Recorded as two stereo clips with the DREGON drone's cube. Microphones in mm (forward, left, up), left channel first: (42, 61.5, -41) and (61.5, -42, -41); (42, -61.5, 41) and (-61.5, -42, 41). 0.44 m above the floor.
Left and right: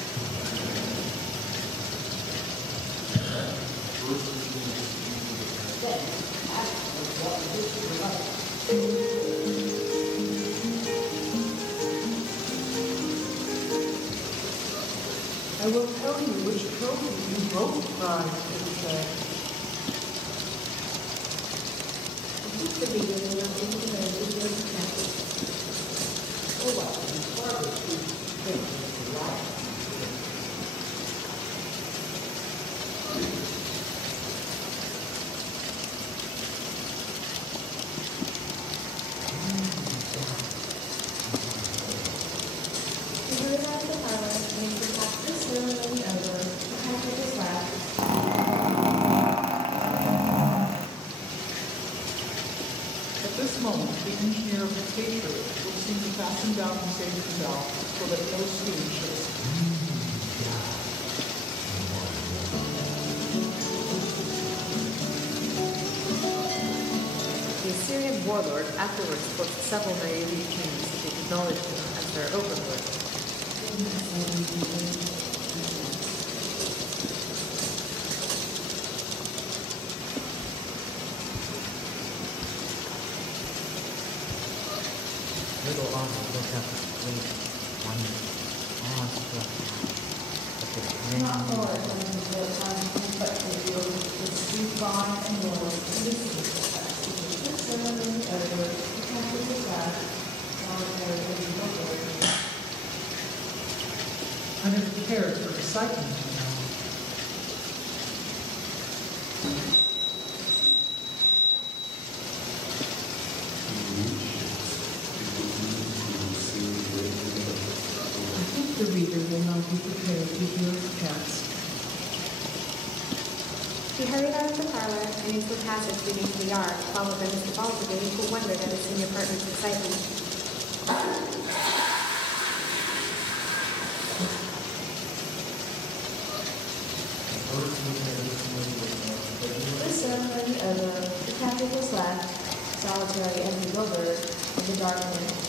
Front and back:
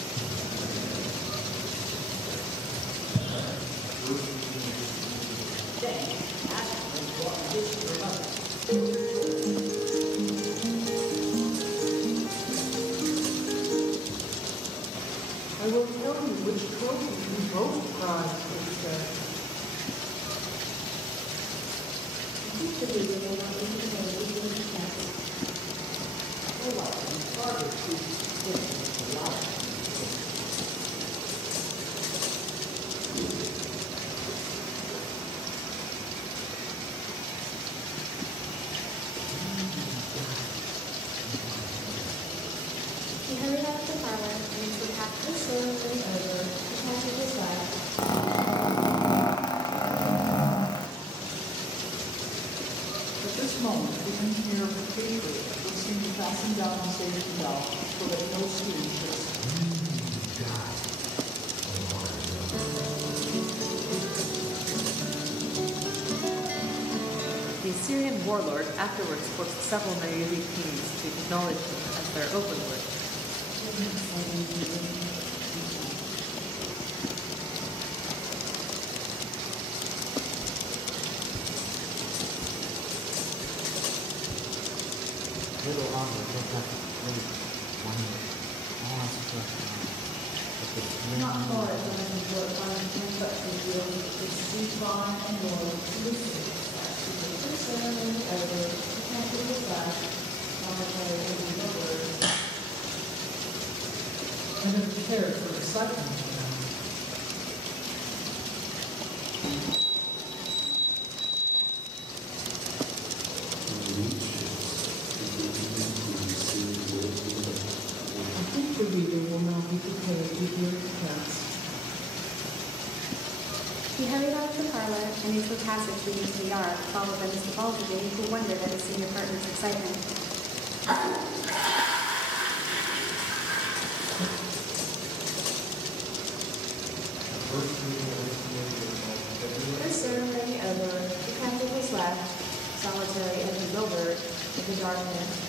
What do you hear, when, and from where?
0.2 s breathing: straight behind, 2.5 m
3.8 s a man speaking: 25° right, 2 m
5.8 s a man speaking: 80° left, 2.5 m
8.7 s a guitar: 150° right, 0.7 m
14.1 s ticking: 65° right, 2 m
15.6 s a woman speaking: 20° left, 1.4 m
22.4 s a woman speaking: 175° right, 1.6 m
26.6 s a man speaking: 35° left, 1.2 m
33.1 s a whoosh: 175° right, 1.8 m
39.3 s a man speaking: 145° right, 1.2 m
43.3 s a woman speaking: 85° left, 1.3 m
45.2 s a woman speaking: 5° right, 3 m
48.0 s a zipper: 60° right, 0.5 m
53.2 s a woman speaking: 15° right, 1.4 m
59.4 s a man speaking: 100° right, 4 m
62.5 s a guitar: 100° left, 0.7 m
67.6 s a woman speaking: 120° right, 0.8 m
73.5 s a woman speaking: 45° right, 3 m
80.4 s a whoosh: straight ahead, 0.5 m
85.6 s a man speaking: 155° right, 1.0 m
91.2 s a woman speaking: 100° right, 3.5 m
93.2 s a woman speaking: 10° right, 1.5 m
97.4 s a woman speaking: 50° left, 2.5 m
102.2 s a camera shutter: 35° left, 3 m
104.6 s a woman speaking: 160° right, 2.5 m
109.4 s a fire alarm: 30° right, 3 m
113.7 s a man speaking: 155° left, 1.3 m
118.3 s a woman speaking: 175° right, 1.4 m
124.0 s a woman speaking: 150° left, 1.0 m
130.9 s a toilet flushing: 115° right, 2 m
137.3 s a man speaking: 80° left, 1.5 m
139.8 s a woman speaking: 115° left, 1.4 m